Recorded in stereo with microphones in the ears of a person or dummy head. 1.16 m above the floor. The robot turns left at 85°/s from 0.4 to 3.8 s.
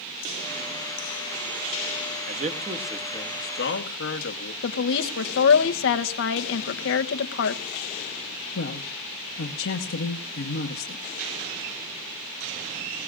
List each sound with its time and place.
2.3 s a man speaking: 125° right, 1.2 m; by 4.5 s 105° left, 1.2 m
4.6 s a woman speaking: 60° left (ahead or behind), 0.8 m
8.6 s a man speaking: 60° left (ahead or behind), 1.0 m